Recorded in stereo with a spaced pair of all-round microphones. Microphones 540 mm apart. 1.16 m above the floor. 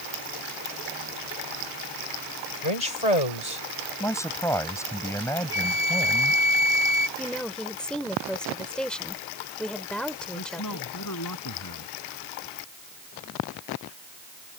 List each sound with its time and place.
2.6 s a woman speaking: 80° left
4.0 s a man speaking: 5° left (ahead or behind)
5.5 s a flute: 25° right (ahead or behind)
7.2 s a woman speaking: centre (ahead or behind)
10.3 s a man speaking: 35° left (ahead or behind)